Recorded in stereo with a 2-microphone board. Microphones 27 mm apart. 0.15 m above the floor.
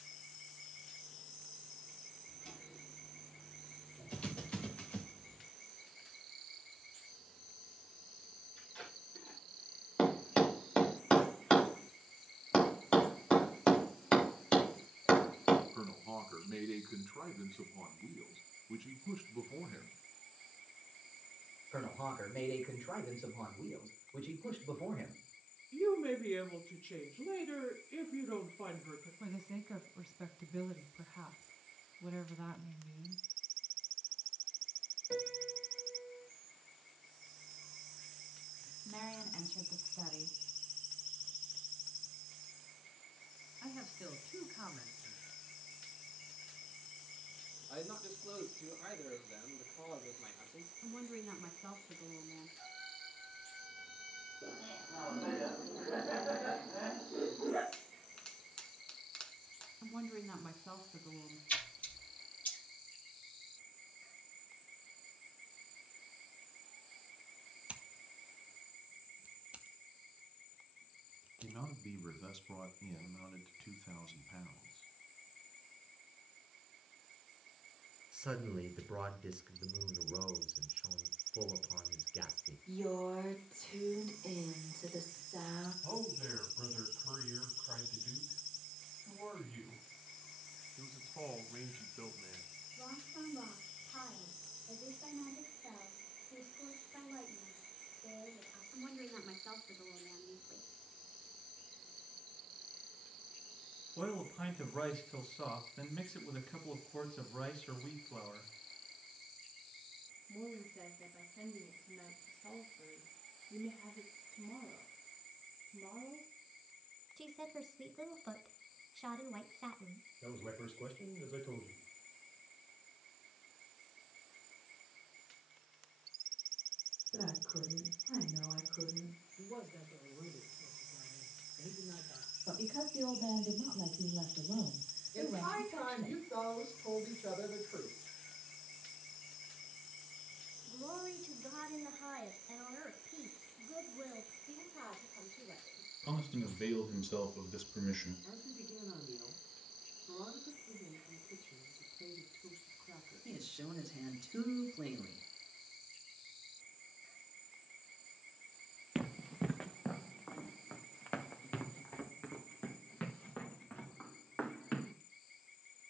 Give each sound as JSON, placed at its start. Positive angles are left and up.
{"t": 2.3, "sound": "footsteps", "side_deg": 30, "distance_m": 4.5}
{"t": 8.6, "sound": "tape being pulled", "side_deg": 45, "distance_m": 5.5}
{"t": 10.0, "sound": "a thud", "side_deg": 40, "distance_m": 1.5}
{"t": 15.7, "sound": "a man speaking", "side_deg": -10, "distance_m": 1.7}
{"t": 21.7, "sound": "a man speaking", "side_deg": 65, "distance_m": 6.5}
{"t": 25.7, "sound": "a woman speaking", "side_deg": 65, "distance_m": 3.5}
{"t": 29.2, "sound": "a woman speaking", "side_deg": -10, "distance_m": 1.1}
{"t": 35.1, "sound": "a piano", "side_deg": -25, "distance_m": 0.9}
{"t": 38.9, "sound": "a woman speaking", "side_deg": 20, "distance_m": 1.1}
{"t": 43.6, "sound": "a man speaking", "side_deg": -45, "distance_m": 1.4}
{"t": 47.7, "sound": "a man speaking", "side_deg": 20, "distance_m": 3.5}
{"t": 50.8, "sound": "a woman speaking", "side_deg": -5, "distance_m": 1.6}
{"t": 52.6, "sound": "a trumpet", "side_deg": 35, "distance_m": 6.0}
{"t": 54.4, "sound": "laughter", "side_deg": 70, "distance_m": 5.5}
{"t": 57.7, "sound": "a pop", "side_deg": 35, "distance_m": 1.4}
{"t": 59.8, "sound": "a woman speaking", "side_deg": 15, "distance_m": 1.0}
{"t": 61.5, "sound": "a splash", "side_deg": 70, "distance_m": 2.5}
{"t": 67.7, "sound": "scissors", "side_deg": -55, "distance_m": 1.0}
{"t": 71.4, "sound": "a man speaking", "side_deg": 15, "distance_m": 1.2}
{"t": 78.1, "sound": "a man speaking", "side_deg": -35, "distance_m": 1.5}
{"t": 82.7, "sound": "a woman speaking", "side_deg": 25, "distance_m": 5.0}
{"t": 85.8, "sound": "a man speaking", "side_deg": 25, "distance_m": 5.5}
{"t": 90.8, "sound": "a man speaking", "side_deg": 15, "distance_m": 1.3}
{"t": 92.8, "sound": "a woman speaking", "side_deg": 65, "distance_m": 7.0}
{"t": 98.7, "sound": "a woman speaking", "side_deg": -5, "distance_m": 1.8}
{"t": 104.0, "sound": "a man speaking", "side_deg": 35, "distance_m": 2.0}
{"t": 110.3, "sound": "a woman speaking", "side_deg": 35, "distance_m": 3.0}
{"t": 117.2, "sound": "a woman speaking", "side_deg": -5, "distance_m": 1.0}
{"t": 120.2, "sound": "a man speaking", "side_deg": 30, "distance_m": 5.5}
{"t": 127.1, "sound": "a woman speaking", "side_deg": 50, "distance_m": 7.0}
{"t": 129.4, "sound": "a man speaking", "side_deg": 35, "distance_m": 6.0}
{"t": 132.5, "sound": "a woman speaking", "side_deg": 60, "distance_m": 5.5}
{"t": 135.1, "sound": "a woman speaking", "side_deg": 65, "distance_m": 5.5}
{"t": 140.7, "sound": "a woman speaking", "side_deg": -20, "distance_m": 1.3}
{"t": 144.5, "sound": "a woman speaking", "side_deg": 30, "distance_m": 5.0}
{"t": 146.0, "sound": "a man speaking", "side_deg": 15, "distance_m": 3.0}
{"t": 148.2, "sound": "a woman speaking", "side_deg": 0, "distance_m": 1.8}
{"t": 153.2, "sound": "a man speaking", "side_deg": 0, "distance_m": 1.9}
{"t": 158.9, "sound": "running footsteps", "side_deg": -5, "distance_m": 1.1}